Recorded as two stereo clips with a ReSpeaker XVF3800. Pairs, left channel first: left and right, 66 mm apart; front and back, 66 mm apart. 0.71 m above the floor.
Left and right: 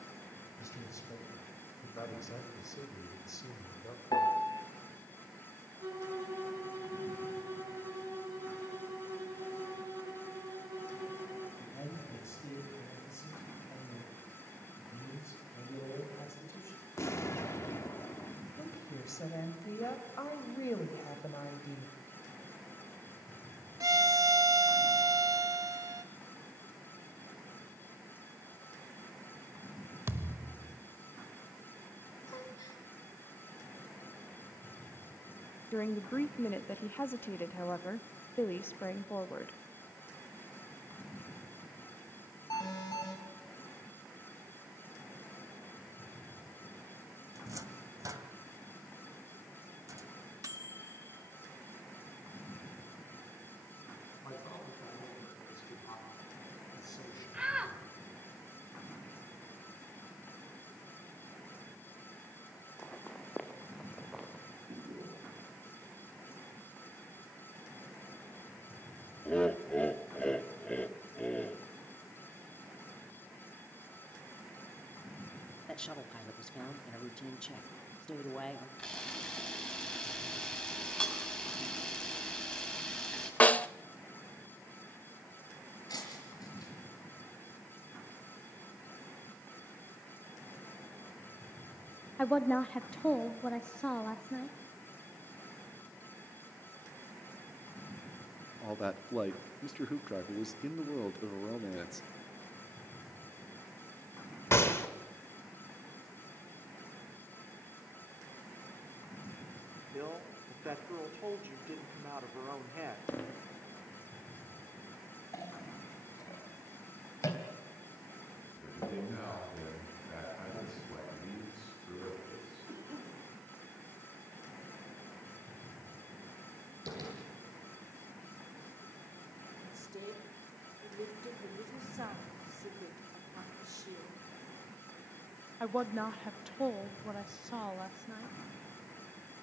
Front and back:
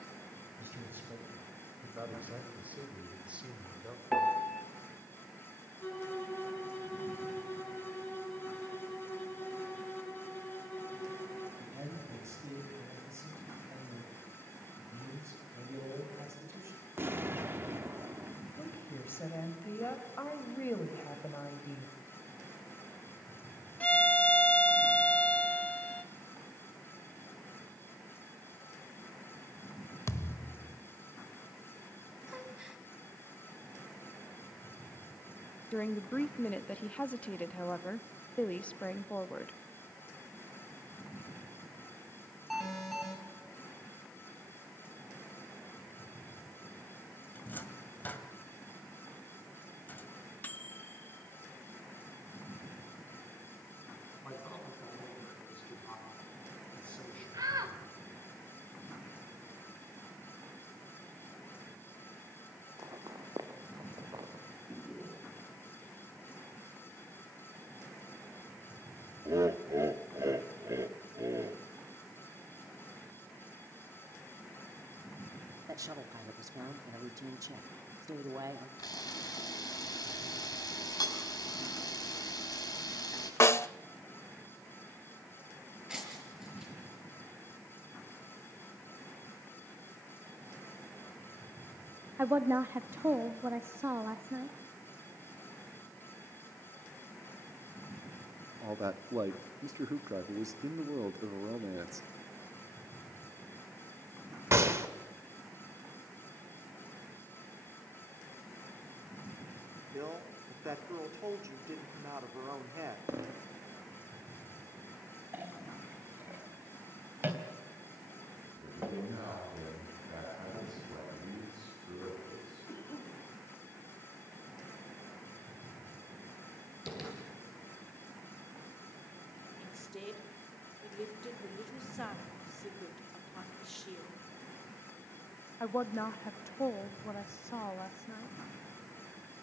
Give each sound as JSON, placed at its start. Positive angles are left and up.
{"t": 0.6, "sound": "a man speaking", "azimuth_deg": 125, "distance_m": 4.5}
{"t": 4.1, "sound": "a piano", "azimuth_deg": 85, "distance_m": 4.0}
{"t": 5.8, "sound": "a violin", "azimuth_deg": -65, "distance_m": 5.0}
{"t": 11.6, "sound": "a man speaking", "azimuth_deg": 135, "distance_m": 6.0}
{"t": 17.0, "sound": "an explosion", "azimuth_deg": 125, "distance_m": 0.8}
{"t": 18.6, "sound": "a woman speaking", "azimuth_deg": 55, "distance_m": 3.0}
{"t": 23.8, "sound": "a violin", "azimuth_deg": -70, "distance_m": 1.2}
{"t": 30.1, "sound": "a thud", "azimuth_deg": -45, "distance_m": 0.8}
{"t": 32.3, "sound": "a gasp", "azimuth_deg": 100, "distance_m": 1.8}
{"t": 35.7, "sound": "a woman speaking", "azimuth_deg": 60, "distance_m": 0.7}
{"t": 42.5, "sound": "an alarm", "azimuth_deg": 90, "distance_m": 7.5}
{"t": 47.4, "sound": "a cupboard door", "azimuth_deg": -60, "distance_m": 1.8}
{"t": 50.4, "sound": "a microwave", "azimuth_deg": -65, "distance_m": 1.0}
{"t": 54.2, "sound": "a man speaking", "azimuth_deg": 70, "distance_m": 7.5}
{"t": 57.3, "sound": "a shout", "azimuth_deg": -165, "distance_m": 3.5}
{"t": 62.8, "sound": "footsteps", "azimuth_deg": 155, "distance_m": 2.0}
{"t": 64.7, "sound": "a drawer", "azimuth_deg": -95, "distance_m": 6.5}
{"t": 69.2, "sound": "laughter", "azimuth_deg": 160, "distance_m": 1.0}
{"t": 75.7, "sound": "a man speaking", "azimuth_deg": 165, "distance_m": 1.2}
{"t": 78.8, "sound": "a camera shutter", "azimuth_deg": 15, "distance_m": 4.5}
{"t": 83.4, "sound": "a snare drum", "azimuth_deg": 25, "distance_m": 0.6}
{"t": 85.9, "sound": "breaking glass", "azimuth_deg": 100, "distance_m": 7.0}
{"t": 92.2, "sound": "a woman speaking", "azimuth_deg": 155, "distance_m": 0.8}
{"t": 98.5, "sound": "a man speaking", "azimuth_deg": 170, "distance_m": 1.0}
{"t": 104.5, "sound": "a gunshot", "azimuth_deg": 135, "distance_m": 1.6}
{"t": 109.9, "sound": "a man speaking", "azimuth_deg": -145, "distance_m": 1.6}
{"t": 113.1, "sound": "a dropped coin", "azimuth_deg": 150, "distance_m": 1.3}
{"t": 115.3, "sound": "a clink", "azimuth_deg": 120, "distance_m": 3.5}
{"t": 118.5, "sound": "a man speaking", "azimuth_deg": 175, "distance_m": 8.5}
{"t": 122.7, "sound": "a cough", "azimuth_deg": -50, "distance_m": 3.5}
{"t": 126.9, "sound": "tapping", "azimuth_deg": -95, "distance_m": 9.0}
{"t": 129.6, "sound": "a woman speaking", "azimuth_deg": -85, "distance_m": 2.5}
{"t": 135.6, "sound": "a woman speaking", "azimuth_deg": -15, "distance_m": 0.6}